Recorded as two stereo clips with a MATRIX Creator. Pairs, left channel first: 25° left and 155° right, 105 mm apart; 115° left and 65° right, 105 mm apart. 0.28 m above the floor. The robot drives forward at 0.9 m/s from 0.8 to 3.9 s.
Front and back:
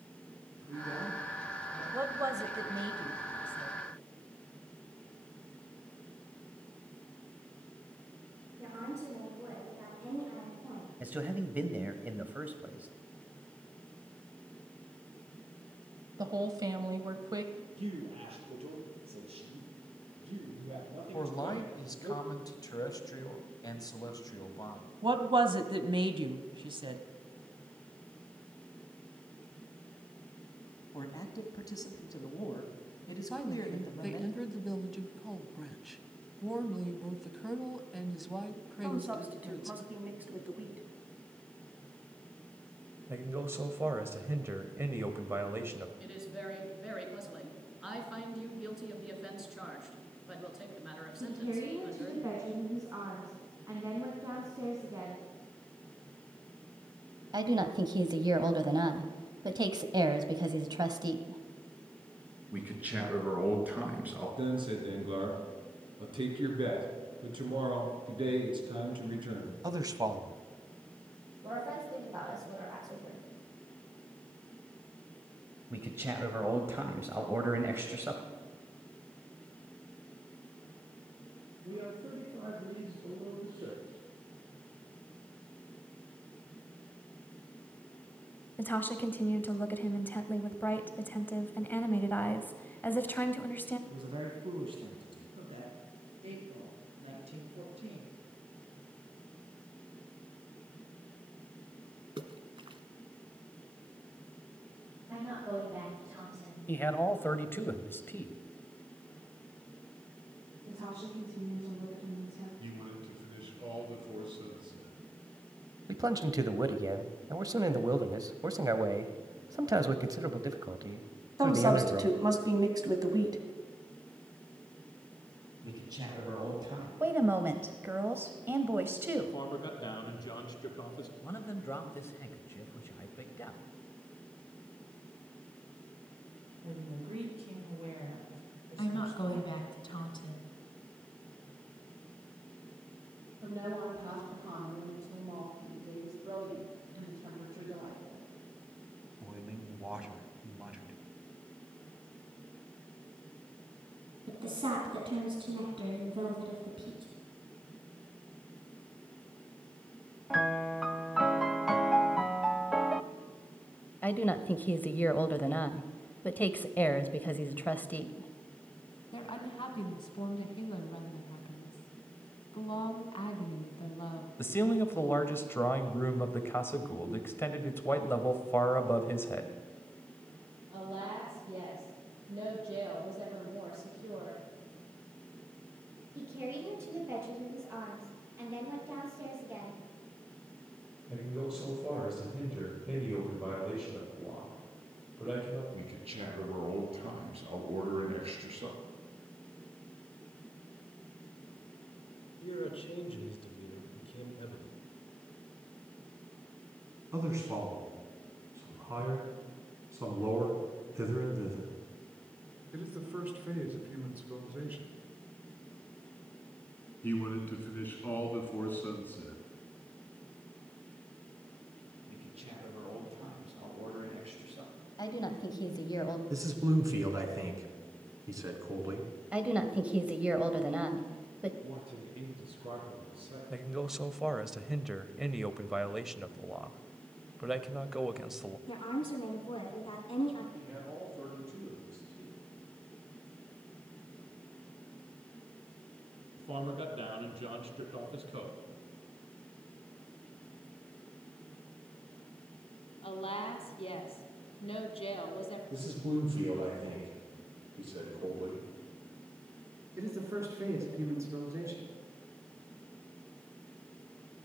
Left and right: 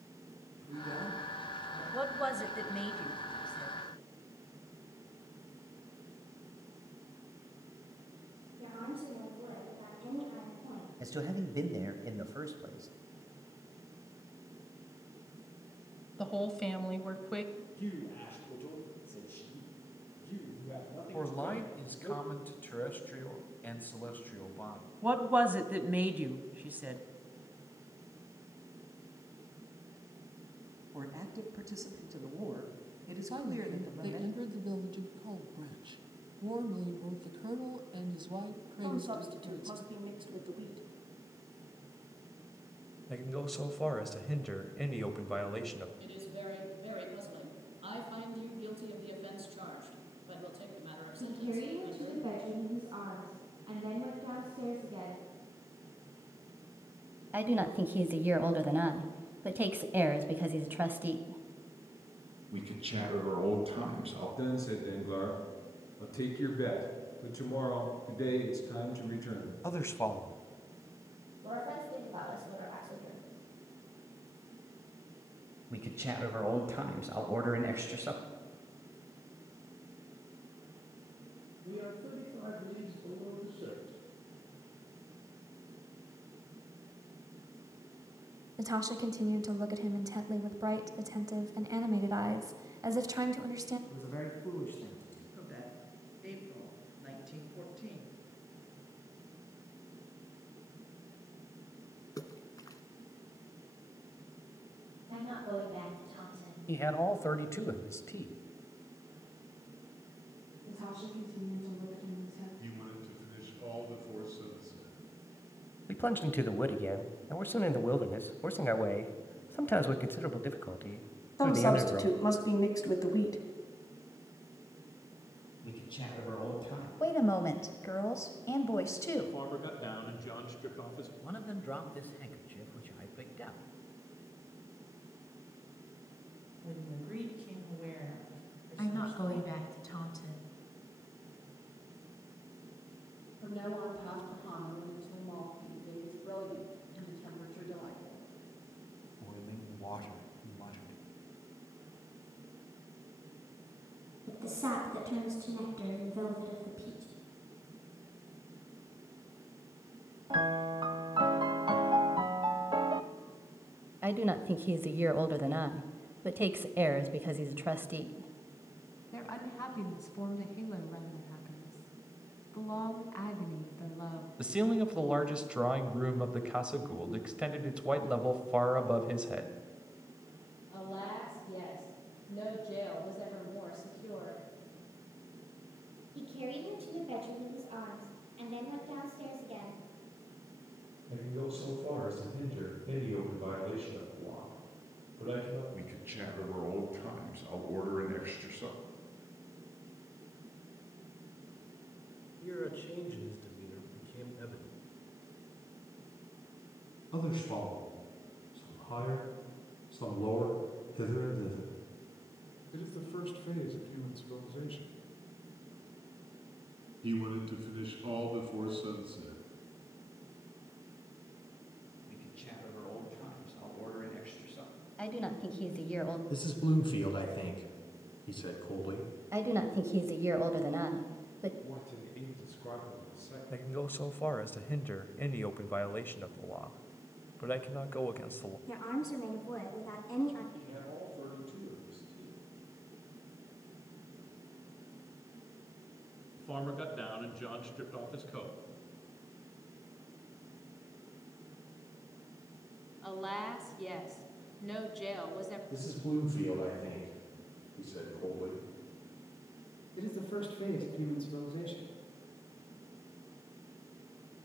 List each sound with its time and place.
0.6 s a woman speaking: 100° right, 7.5 m; by 1.8 s 105° right, 8 m
1.9 s a woman speaking: 140° right, 1.3 m; by 3.7 s 170° right, 2.5 m
8.6 s a woman speaking: 100° right, 5 m
11.0 s a man speaking: 90° right, 1.6 m
16.2 s a woman speaking: 165° right, 1.5 m
17.8 s a man speaking: straight behind, 5.5 m
21.1 s a man speaking: 50° left, 2.0 m
25.0 s a woman speaking: 140° right, 1.5 m
30.9 s a man speaking: 20° right, 2.5 m
33.3 s a woman speaking: 70° right, 1.3 m
38.8 s a woman speaking: 85° right, 2.5 m
43.1 s a man speaking: 165° right, 1.4 m
46.0 s a woman speaking: 70° right, 3.5 m
51.2 s a woman speaking: 100° right, 2.5 m
57.3 s a woman speaking: 130° right, 1.4 m
62.5 s a man speaking: 85° right, 4 m
64.4 s a man speaking: 165° left, 4.5 m
69.6 s a man speaking: 165° left, 1.3 m
71.4 s a woman speaking: 105° right, 9 m
75.7 s a man speaking: 110° right, 1.6 m
81.6 s a man speaking: 110° right, 4 m
88.6 s a woman speaking: 40° right, 1.4 m
93.9 s a man speaking: straight behind, 2.0 m
95.3 s a woman speaking: 150° right, 4.5 m
102.2 s a splash: 165° left, 1.0 m
105.1 s a woman speaking: 95° right, 9.5 m
106.7 s a man speaking: 75° left, 1.2 m
110.7 s a woman speaking: 125° right, 8.5 m
112.6 s a man speaking: 125° right, 5 m
115.9 s a man speaking: 170° left, 1.1 m
121.4 s a woman speaking: 160° left, 2.5 m
125.6 s a man speaking: 155° left, 7.5 m
127.0 s a woman speaking: 150° left, 1.1 m
129.2 s a man speaking: 65° left, 2.5 m
131.2 s a man speaking: 55° left, 1.7 m
136.6 s a woman speaking: 145° right, 7 m
138.8 s a woman speaking: 60° left, 3.5 m
143.4 s a woman speaking: 150° left, 6.5 m
149.2 s a man speaking: 125° left, 2 m
154.3 s a woman speaking: 125° right, 3 m
160.3 s a piano: 70° right, 0.7 m
164.0 s a woman speaking: 25° right, 0.9 m
169.1 s a woman speaking: 60° left, 2.5 m
174.4 s a man speaking: straight ahead, 1.5 m
180.7 s a woman speaking: 170° left, 8 m
186.2 s a woman speaking: 90° right, 6 m
191.1 s a man speaking: 80° right, 7 m
195.7 s a man speaking: 135° right, 4 m
202.4 s a man speaking: 45° left, 3.5 m
207.1 s a man speaking: 140° left, 3 m
212.7 s a man speaking: 130° left, 4 m
217.0 s a man speaking: 50° right, 2.5 m
222.1 s a man speaking: 170° right, 5.5 m
225.0 s a woman speaking: 40° left, 1.9 m
226.3 s a man speaking: 145° left, 3 m
229.3 s a woman speaking: 90° right, 1.7 m
231.6 s a man speaking: 175° left, 6 m
233.5 s a man speaking: 120° left, 0.9 m
238.7 s a woman speaking: 55° left, 2 m
240.5 s a man speaking: 90° right, 7 m
246.4 s a man speaking: 165° right, 3 m
253.0 s a woman speaking: 25° left, 2.5 m
255.7 s a man speaking: 170° left, 8 m
259.9 s a man speaking: 140° left, 4.5 m